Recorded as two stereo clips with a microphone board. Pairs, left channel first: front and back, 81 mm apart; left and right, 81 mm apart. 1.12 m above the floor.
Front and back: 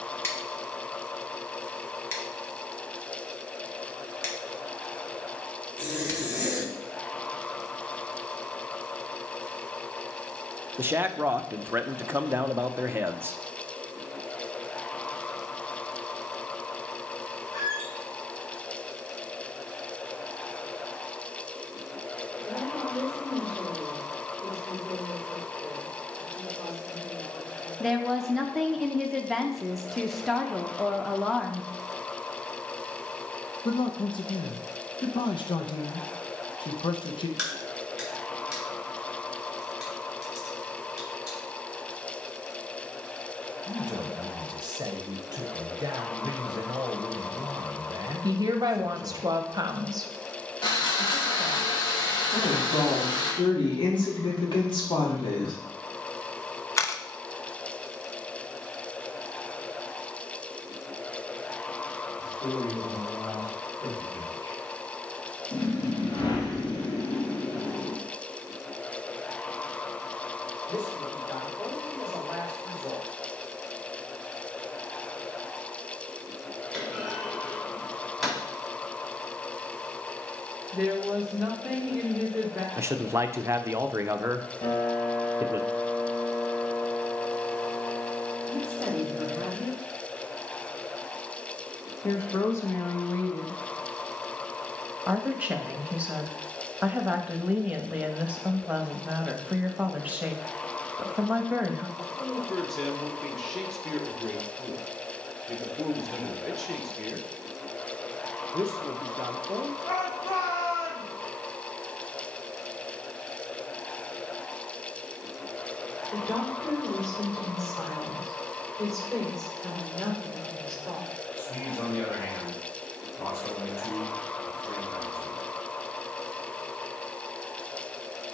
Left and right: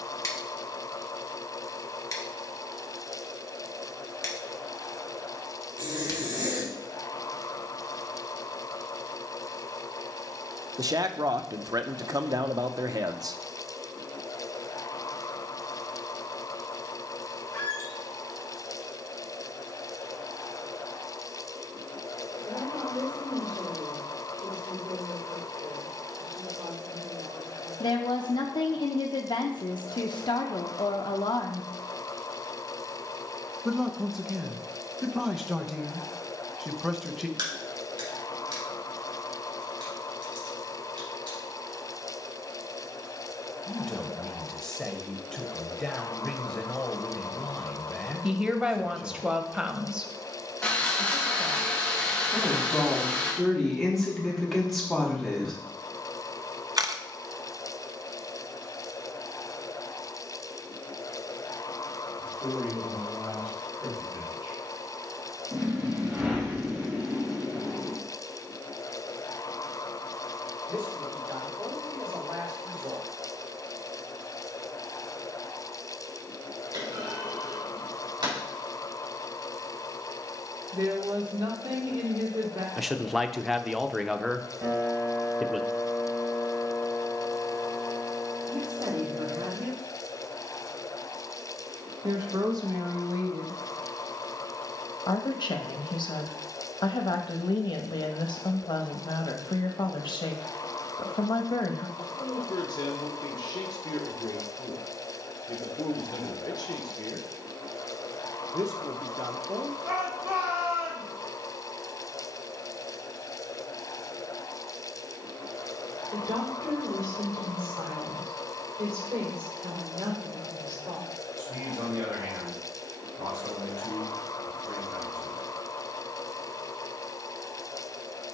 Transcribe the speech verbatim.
The shack rocked and threatened to come down about their heads. There was nothing in his advances to startle or alarm. Good luck once again. Goodbye, Stardina. She pressed her cheek. You don't mean to say you took him down, rings and all, within one, then? He hereby wants twelve pounds. What a dull, dirty, insignificant spot it is. Story of my last cricket match. This will be done only as a last resort. There was nothing in his advantage. I shouldn't like to have the altering of her. It was... You studied her, have you? Here's Rosemary waited. Arthur Channing, he said, I have acted leniently in this unpleasant matter for your father's sake, but from my very heart. A fellow, for example, thinks Shakespeare a great poet. Yet the poor was never read Shakespeare. This will be done only... The doctor listened in silence, his face telling nothing of his thoughts. Smedes, on the other hand, lost only two of three thousand men.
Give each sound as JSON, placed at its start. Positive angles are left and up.
{"t": 0.2, "sound": "scissors", "azimuth_deg": 55, "distance_m": 1.3}
{"t": 5.8, "sound": "a zipper", "azimuth_deg": -105, "distance_m": 4.0}
{"t": 10.8, "sound": "a man speaking", "azimuth_deg": -120, "distance_m": 0.5}
{"t": 17.5, "sound": "a squeak", "azimuth_deg": 25, "distance_m": 4.0}
{"t": 22.4, "sound": "a woman speaking", "azimuth_deg": -75, "distance_m": 4.0}
{"t": 27.8, "sound": "a woman speaking", "azimuth_deg": 90, "distance_m": 0.7}
{"t": 33.6, "sound": "a man speaking", "azimuth_deg": -5, "distance_m": 0.6}
{"t": 37.4, "sound": "a crack", "azimuth_deg": -100, "distance_m": 3.5}
{"t": 43.7, "sound": "a man speaking", "azimuth_deg": 170, "distance_m": 0.8}
{"t": 48.2, "sound": "a woman speaking", "azimuth_deg": -165, "distance_m": 0.8}
{"t": 50.6, "sound": "sawing", "azimuth_deg": 15, "distance_m": 1.9}
{"t": 52.3, "sound": "a woman speaking", "azimuth_deg": 0, "distance_m": 2.5}
{"t": 56.8, "sound": "a camera shutter", "azimuth_deg": -50, "distance_m": 0.7}
{"t": 62.2, "sound": "a man speaking", "azimuth_deg": -40, "distance_m": 3.5}
{"t": 65.5, "sound": "a whoosh", "azimuth_deg": -25, "distance_m": 2.0}
{"t": 70.7, "sound": "a man speaking", "azimuth_deg": -65, "distance_m": 5.0}
{"t": 76.7, "sound": "a clunk", "azimuth_deg": -90, "distance_m": 3.0}
{"t": 80.7, "sound": "a woman speaking", "azimuth_deg": -100, "distance_m": 1.3}
{"t": 82.8, "sound": "a man speaking", "azimuth_deg": -175, "distance_m": 0.6}
{"t": 84.6, "sound": "a piano", "azimuth_deg": -35, "distance_m": 2.0}
{"t": 88.5, "sound": "a woman speaking", "azimuth_deg": -90, "distance_m": 1.3}
{"t": 92.0, "sound": "a woman speaking", "azimuth_deg": -55, "distance_m": 1.3}
{"t": 95.1, "sound": "a woman speaking", "azimuth_deg": 110, "distance_m": 1.0}
{"t": 102.0, "sound": "a man speaking", "azimuth_deg": 85, "distance_m": 1.3}
{"t": 108.5, "sound": "a man speaking", "azimuth_deg": -125, "distance_m": 0.5}
{"t": 109.8, "sound": "a shout", "azimuth_deg": -40, "distance_m": 3.5}
{"t": 116.1, "sound": "a woman speaking", "azimuth_deg": -80, "distance_m": 4.5}
{"t": 121.4, "sound": "a man speaking", "azimuth_deg": -60, "distance_m": 5.0}